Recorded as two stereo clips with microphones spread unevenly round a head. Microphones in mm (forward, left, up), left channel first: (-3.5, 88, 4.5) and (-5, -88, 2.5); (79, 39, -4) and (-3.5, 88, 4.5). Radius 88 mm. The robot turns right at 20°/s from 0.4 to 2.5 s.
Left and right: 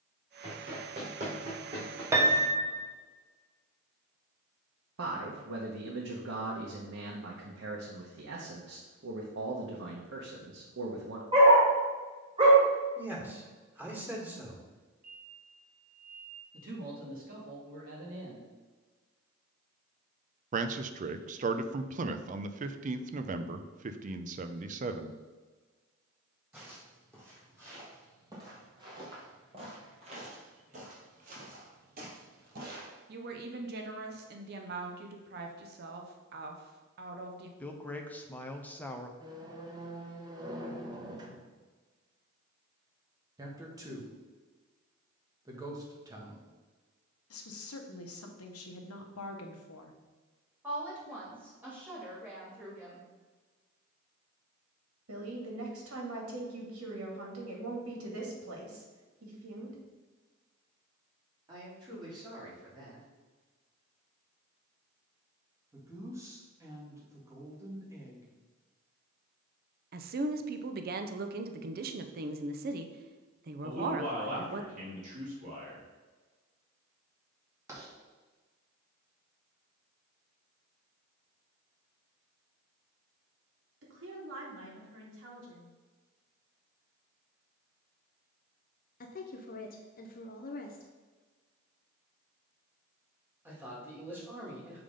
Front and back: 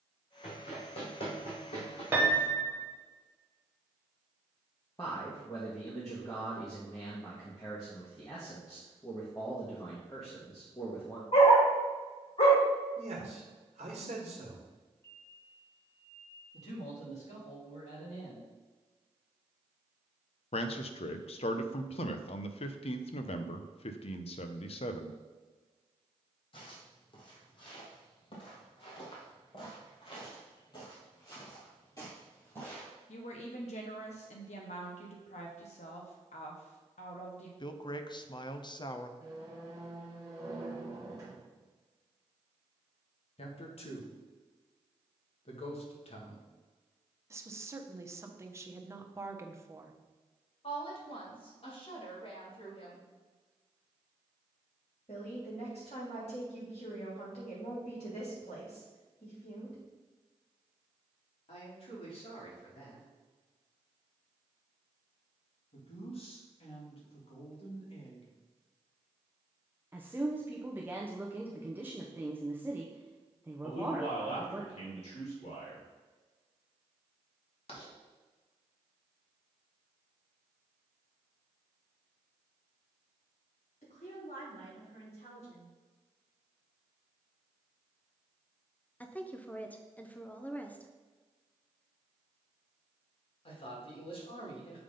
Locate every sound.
0.4 s running footsteps: 40° right, 3 m; by 2.0 s 35° right, 3.5 m
2.1 s a piano: 160° right, 0.9 m; by 2.9 s 150° right, 0.9 m
5.0 s a man speaking: 105° right, 1.1 m
11.3 s a dog barking: 30° right, 2 m
13.0 s a man speaking: 170° right, 1.5 m
15.0 s an explosion: 100° right, 1.6 m
16.5 s a man speaking: 45° right, 2.5 m
20.5 s a man speaking: 45° right, 0.5 m
26.5 s footsteps: 10° right, 3 m; by 33.0 s 105° right, 2 m
33.1 s a woman speaking: 55° right, 0.8 m
37.6 s a man speaking: 10° left, 0.8 m
39.2 s a squeak: 155° right, 0.9 m
43.4 s a man speaking: 20° right, 1.5 m
47.3 s a woman speaking: 85° left, 1.1 m
50.6 s a woman speaking: 10° right, 3 m
55.1 s a woman speaking: 85° right, 2 m
61.5 s a man speaking: 25° right, 3 m
65.7 s a woman speaking: 15° right, 2 m
69.9 s a woman speaking: 130° right, 0.6 m
73.6 s a man speaking: 40° right, 2.5 m
77.7 s writing: 15° right, 2.5 m
83.8 s a woman speaking: 70° right, 2.5 m
89.0 s a woman speaking: 45° left, 0.7 m
93.5 s a man speaking: 10° right, 2.5 m